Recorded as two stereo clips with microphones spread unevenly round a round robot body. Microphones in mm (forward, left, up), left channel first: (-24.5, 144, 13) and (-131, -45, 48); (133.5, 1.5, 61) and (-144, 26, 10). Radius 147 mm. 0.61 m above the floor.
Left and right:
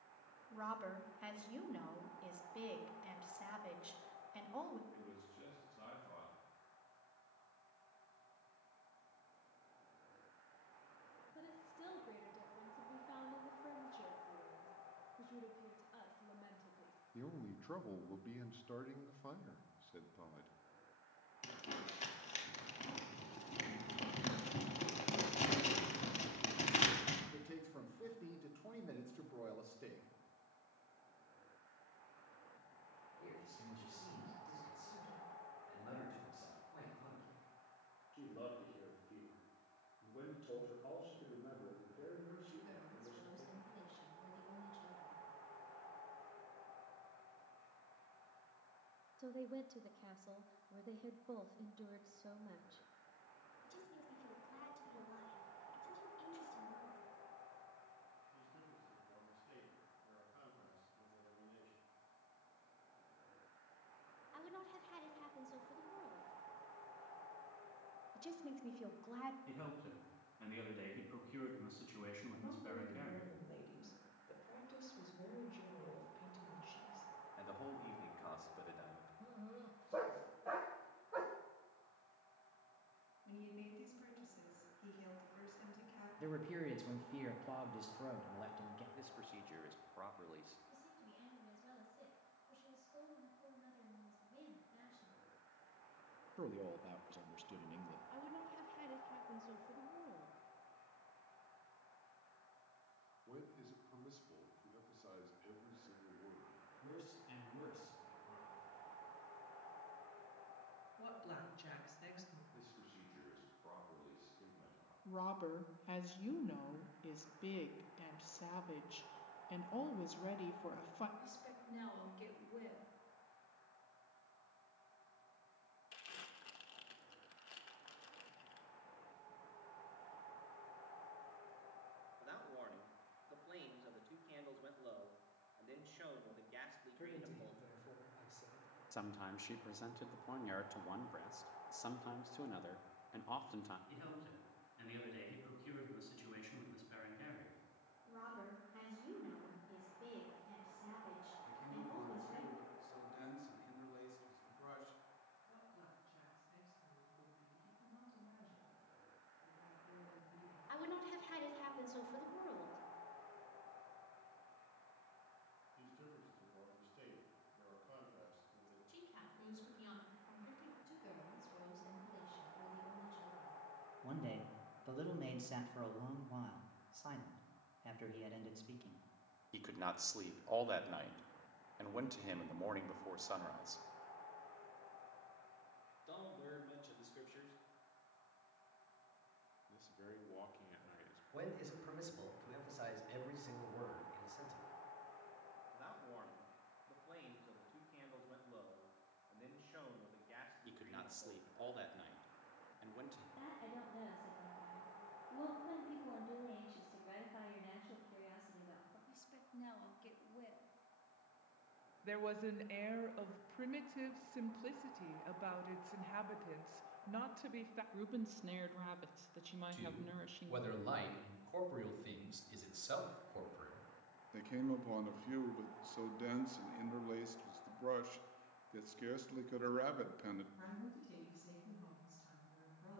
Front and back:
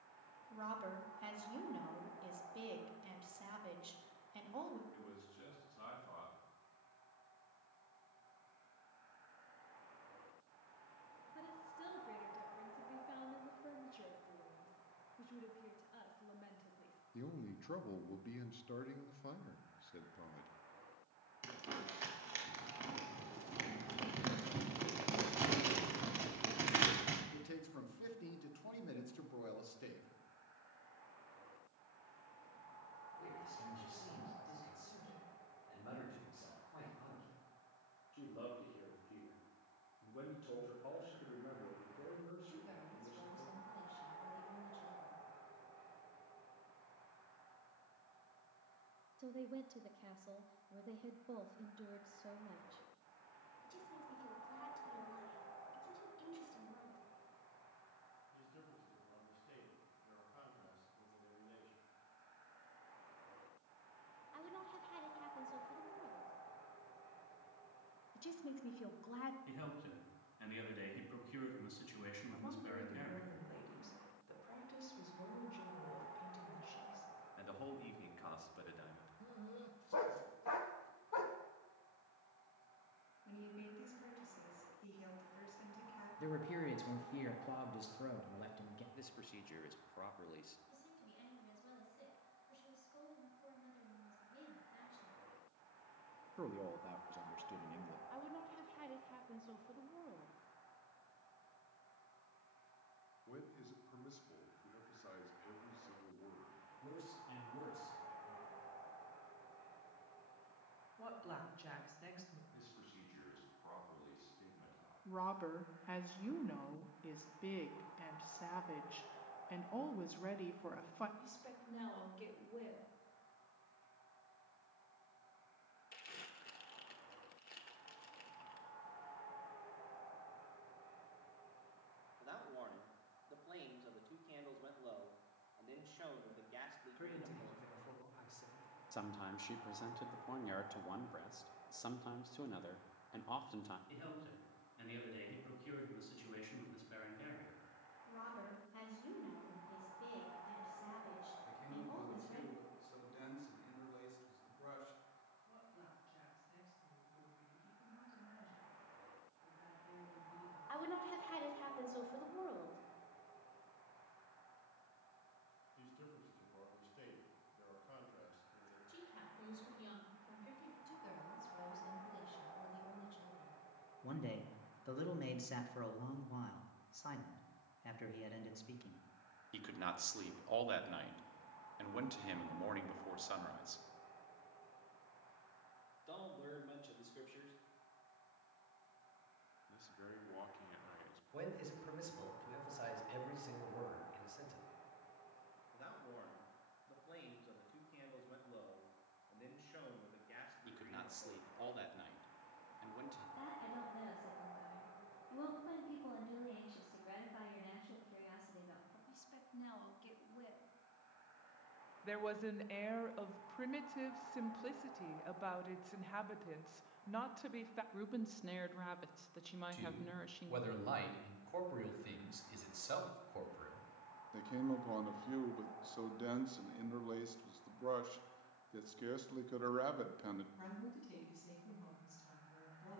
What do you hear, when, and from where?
0.5 s a woman speaking: 145° left, 1.3 m
4.9 s a man speaking: 15° right, 4 m
11.3 s a woman speaking: 35° left, 1.1 m
17.1 s a man speaking: 20° left, 0.6 m
21.4 s crumpling: 100° left, 1.4 m
27.3 s a man speaking: 35° right, 1.1 m
33.2 s a man speaking: 30° left, 2 m
38.1 s a man speaking: 15° left, 1.7 m
42.5 s a woman speaking: 80° right, 1.8 m
49.2 s a woman speaking: 170° left, 0.6 m
53.6 s a woman speaking: 75° left, 2.5 m
58.3 s a man speaking: 10° left, 3 m
64.3 s a woman speaking: 125° left, 1.1 m
68.2 s a woman speaking: 10° right, 0.9 m
69.5 s a man speaking: 20° right, 2.5 m
72.3 s a woman speaking: 10° left, 2 m
77.4 s a man speaking: 5° left, 1.0 m
79.2 s a dog barking: 35° right, 0.9 m
83.2 s a woman speaking: 35° left, 3.5 m
86.2 s a man speaking: 15° right, 0.7 m
88.9 s a man speaking: 25° right, 0.6 m
90.7 s a woman speaking: 50° right, 3.5 m
96.4 s a man speaking: 155° right, 0.5 m
98.1 s a woman speaking: 125° right, 0.7 m
103.3 s a man speaking: 50° right, 1.3 m
106.8 s a man speaking: 70° left, 4.5 m
111.0 s a woman speaking: 85° left, 1.9 m
112.5 s a man speaking: 20° right, 1.8 m
115.0 s a woman speaking: 90° left, 0.6 m
121.2 s a woman speaking: 65° left, 2 m
125.9 s crumpling: 55° left, 0.8 m
132.2 s a man speaking: 130° right, 1.3 m
137.0 s a man speaking: 10° left, 1.5 m
138.9 s a man speaking: 80° left, 0.6 m
143.9 s a man speaking: 45° left, 3.5 m
148.1 s a woman speaking: 40° right, 1.7 m
151.4 s a man speaking: 50° left, 2.5 m
155.5 s a woman speaking: 40° left, 3.5 m
160.7 s a woman speaking: 80° left, 1.6 m
165.8 s a man speaking: 50° right, 2.5 m
168.9 s a woman speaking: 60° left, 2.5 m
170.8 s a woman speaking: straight ahead, 3 m
174.0 s a man speaking: 55° right, 0.9 m
179.5 s a man speaking: 160° left, 0.9 m
186.1 s a man speaking: 60° left, 2.0 m
189.7 s a man speaking: 30° left, 0.9 m
191.3 s a man speaking: 150° right, 1.7 m
195.7 s a man speaking: 25° right, 1.2 m
200.7 s a man speaking: 145° right, 1.2 m
203.4 s a woman speaking: 20° left, 1.4 m
209.1 s a woman speaking: 35° left, 1.1 m
212.0 s a woman speaking: 115° right, 0.6 m
217.9 s a woman speaking: 125° right, 0.5 m
219.7 s a man speaking: 145° right, 1.6 m
224.3 s a man speaking: 145° right, 0.6 m
230.6 s a woman speaking: 20° right, 4.5 m